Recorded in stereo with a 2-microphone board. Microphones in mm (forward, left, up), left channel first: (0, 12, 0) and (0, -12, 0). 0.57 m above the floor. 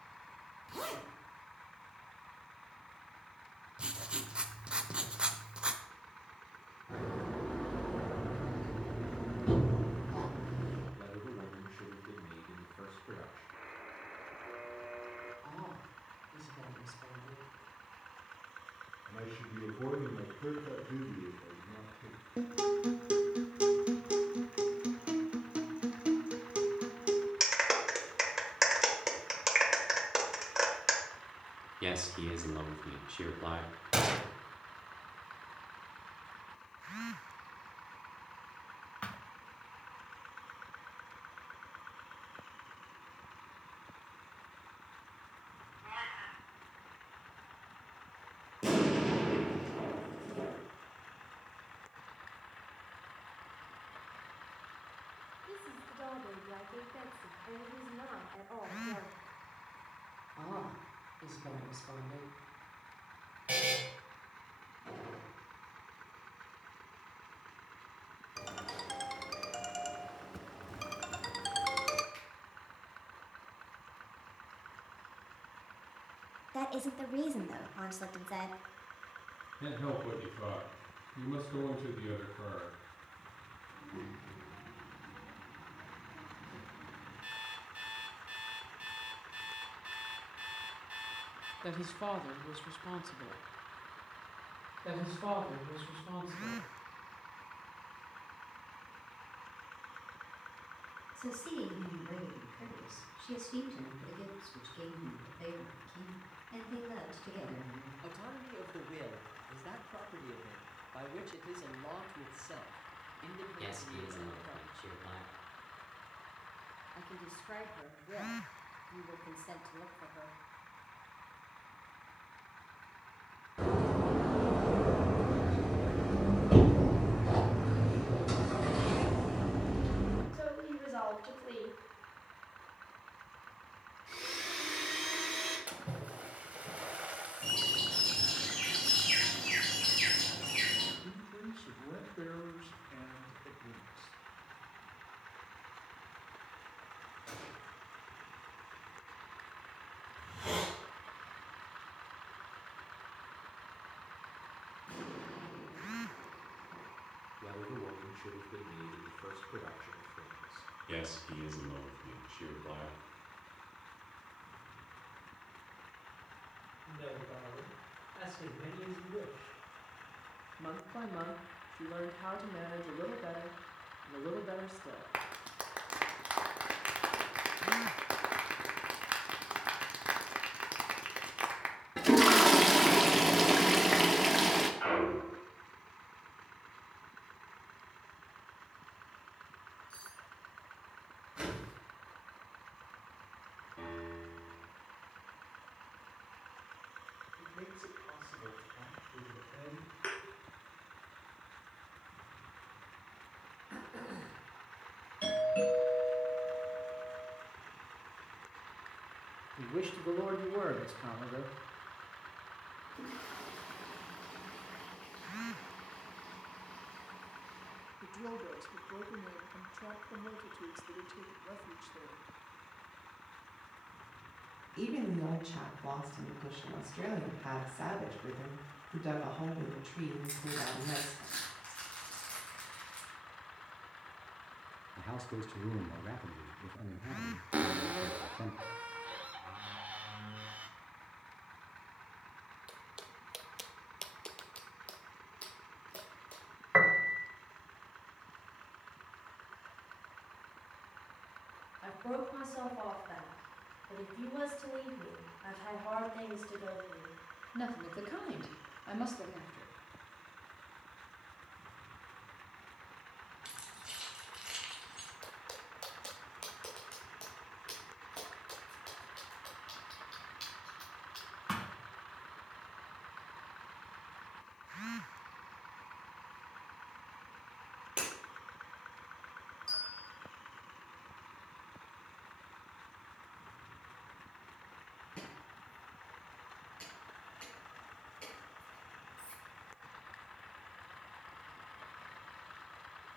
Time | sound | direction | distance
0.7 | a zipper | 5° right (ahead or behind) | 1.1 m
3.8 | writing | 40° right (ahead or behind) | 0.7 m
6.9 | a door slam | 30° left (ahead or behind) | 4 m
11.0 | a man speaking | 25° left (ahead or behind) | 1.3 m
13.5 | a buzzer | 25° right (ahead or behind) | 3.5 m
15.4 | a woman speaking | 5° left (ahead or behind) | 2 m
19.1 | a man speaking | 15° left (ahead or behind) | 4.5 m
22.4 | a guitar | 55° right (ahead or behind) | 0.8 m
27.4 | a clap | 15° right (ahead or behind) | 1.3 m
31.8 | a man speaking | 35° right (ahead or behind) | 1.2 m
33.9 | a gunshot | 20° right (ahead or behind) | 0.6 m
39.0 | a thud | 55° left (ahead or behind) | 0.6 m
45.8 | a cat meowing | 70° right (ahead or behind) | 3 m
48.6 | an explosion | 10° right (ahead or behind) | 2 m
55.5 | a woman speaking | 55° right (ahead or behind) | 1.3 m
60.4 | a woman speaking | 10° left (ahead or behind) | 1.9 m
63.5 | a buzzer | 85° right | 2 m
64.8 | a gunshot | 20° right (ahead or behind) | 4 m
68.4 | a ringtone | 5° left (ahead or behind) | 0.5 m
72.1 | a finger snap | centre (ahead or behind) | 5 m
76.5 | a woman speaking | centre (ahead or behind) | 0.9 m
79.6 | a man speaking | 75° left (ahead or behind) | 4.5 m
83.7 | a child speaking | 55° right (ahead or behind) | 3.5 m
87.2 | an alarm clock | 55° right (ahead or behind) | 1.4 m
91.6 | a woman speaking | 25° left (ahead or behind) | 0.6 m
94.8 | a woman speaking | 70° right (ahead or behind) | 1.9 m
101.2 | a woman speaking | 35° left (ahead or behind) | 4.5 m
108.0 | a man speaking | 30° right (ahead or behind) | 0.9 m
113.6 | a man speaking | 5° left (ahead or behind) | 1.7 m
117.0 | a woman speaking | 50° left (ahead or behind) | 0.9 m
123.6 | a door slam | centre (ahead or behind) | 2.5 m
130.3 | a woman speaking | 25° left (ahead or behind) | 3 m
134.1 | a blender | 5° right (ahead or behind) | 5 m
135.7 | a splash | 75° right (ahead or behind) | 1.0 m
137.4 | a bird | 25° left (ahead or behind) | 1.7 m
141.0 | a man speaking | 25° left (ahead or behind) | 1.3 m
147.3 | a gunshot | 25° left (ahead or behind) | 1.5 m
150.2 | a hiss | 15° right (ahead or behind) | 2.5 m
154.9 | an explosion | 75° left (ahead or behind) | 2.5 m
157.4 | a man speaking | 10° right (ahead or behind) | 1.1 m
160.9 | a man speaking | 25° right (ahead or behind) | 2 m
166.8 | a woman speaking | 5° left (ahead or behind) | 2.5 m
170.6 | a woman speaking | 15° right (ahead or behind) | 0.9 m
175.1 | a clap | 60° right (ahead or behind) | 0.8 m
182.0 | a toilet flushing | 5° right (ahead or behind) | 0.9 m
184.8 | a clunk | 70° left (ahead or behind) | 4 m
189.9 | cutlery clinking | 50° left (ahead or behind) | 2.5 m
191.4 | a whoosh | 40° right (ahead or behind) | 2.5 m
193.8 | a piano | 45° left (ahead or behind) | 4.5 m
197.4 | a man speaking | 65° right (ahead or behind) | 2.5 m
200.0 | a thud | 60° left (ahead or behind) | 1.7 m
203.7 | throat clearing | 75° right (ahead or behind) | 1.5 m
205.2 | a doorbell | 70° left (ahead or behind) | 4 m
209.6 | a man speaking | 40° right (ahead or behind) | 1.0 m
212.9 | a toilet flushing | 55° left (ahead or behind) | 3 m
218.0 | a woman speaking | centre (ahead or behind) | 0.9 m
224.8 | a woman speaking | 25° right (ahead or behind) | 3.5 m
230.2 | crushing | 55° left (ahead or behind) | 3.5 m
235.0 | a man speaking | 15° left (ahead or behind) | 0.7 m
237.5 | a cupboard door | 80° right | 0.6 m
242.7 | footsteps | 40° right (ahead or behind) | 1.0 m
246.7 | a piano | 45° right (ahead or behind) | 0.9 m
251.8 | a woman speaking | 25° left (ahead or behind) | 3.5 m
257.5 | a woman speaking | 25° left (ahead or behind) | 1.4 m
263.4 | keys jangling | 30° right (ahead or behind) | 1.7 m
265.2 | footsteps | 35° left (ahead or behind) | 1.3 m
271.5 | a thud | centre (ahead or behind) | 1.5 m
278.0 | breaking glass | 45° right (ahead or behind) | 4 m
279.7 | a bell | 20° left (ahead or behind) | 3.5 m
285.2 | chopping | 45° left (ahead or behind) | 4 m
289.2 | cutlery clinking | 40° left (ahead or behind) | 2.5 m